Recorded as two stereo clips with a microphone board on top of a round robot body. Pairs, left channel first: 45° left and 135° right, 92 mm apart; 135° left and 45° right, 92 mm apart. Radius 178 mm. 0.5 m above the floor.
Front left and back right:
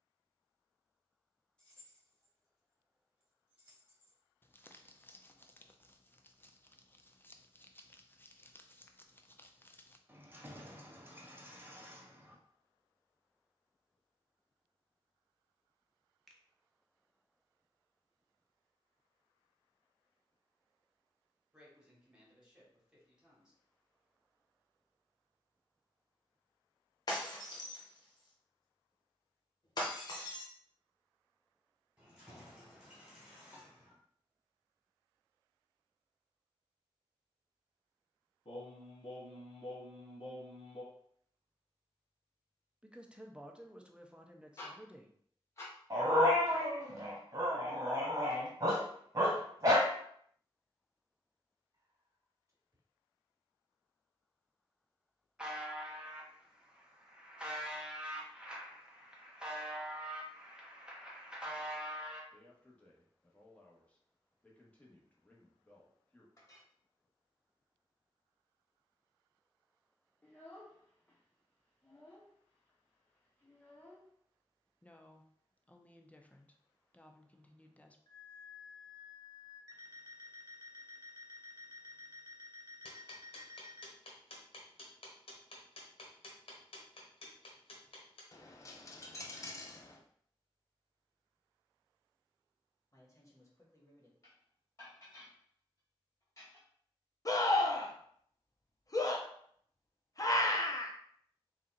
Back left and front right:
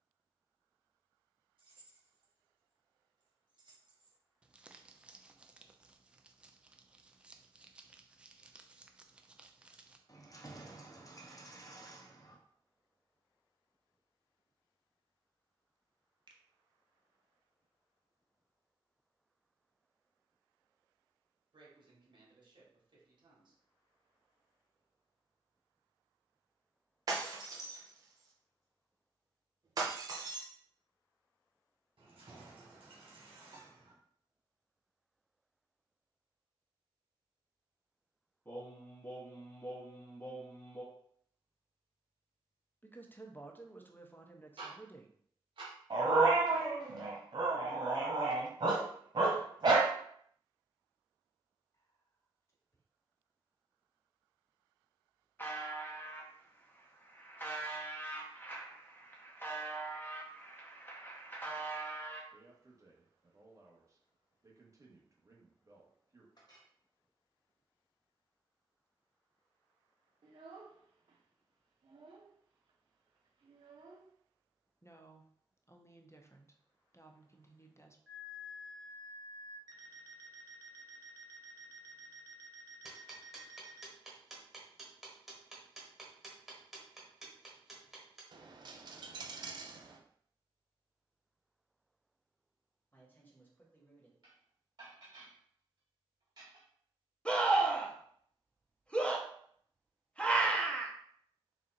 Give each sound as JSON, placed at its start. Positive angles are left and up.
{"t": 1.6, "sound": "keys jangling", "azimuth_deg": -35, "distance_m": 2.0}
{"t": 4.4, "sound": "crumpling", "azimuth_deg": 15, "distance_m": 0.7}
{"t": 10.1, "sound": "keys jangling", "azimuth_deg": 165, "distance_m": 1.0}
{"t": 16.3, "sound": "a finger snap", "azimuth_deg": -40, "distance_m": 0.9}
{"t": 21.5, "sound": "a man speaking", "azimuth_deg": -55, "distance_m": 1.8}
{"t": 27.1, "sound": "breaking glass", "azimuth_deg": 0, "distance_m": 0.5}
{"t": 32.0, "sound": "keys jangling", "azimuth_deg": -50, "distance_m": 2.5}
{"t": 33.5, "sound": "a piano", "azimuth_deg": -15, "distance_m": 0.9}
{"t": 38.5, "sound": "singing", "azimuth_deg": 70, "distance_m": 0.7}
{"t": 42.8, "sound": "a man speaking", "azimuth_deg": 165, "distance_m": 0.8}
{"t": 44.6, "sound": "ticking", "azimuth_deg": -15, "distance_m": 0.8}
{"t": 45.9, "sound": "a dog barking", "azimuth_deg": -80, "distance_m": 1.2}
{"t": 51.7, "sound": "whispering", "azimuth_deg": 175, "distance_m": 1.6}
{"t": 55.4, "sound": "a buzzer", "azimuth_deg": 160, "distance_m": 1.2}
{"t": 62.3, "sound": "a man speaking", "azimuth_deg": -25, "distance_m": 1.4}
{"t": 66.4, "sound": "a clink", "azimuth_deg": 100, "distance_m": 1.5}
{"t": 70.2, "sound": "a child speaking", "azimuth_deg": -25, "distance_m": 0.7}
{"t": 74.8, "sound": "a woman speaking", "azimuth_deg": 105, "distance_m": 0.8}
{"t": 78.1, "sound": "a flute", "azimuth_deg": 50, "distance_m": 1.5}
{"t": 79.7, "sound": "an alarm clock", "azimuth_deg": -85, "distance_m": 0.8}
{"t": 82.8, "sound": "ticking", "azimuth_deg": 40, "distance_m": 1.2}
{"t": 88.3, "sound": "a dropped coin", "azimuth_deg": -10, "distance_m": 0.6}
{"t": 92.9, "sound": "a man speaking", "azimuth_deg": 75, "distance_m": 1.7}
{"t": 94.2, "sound": "dishes clattering", "azimuth_deg": -10, "distance_m": 2.0}
{"t": 97.2, "sound": "a scream", "azimuth_deg": 65, "distance_m": 1.0}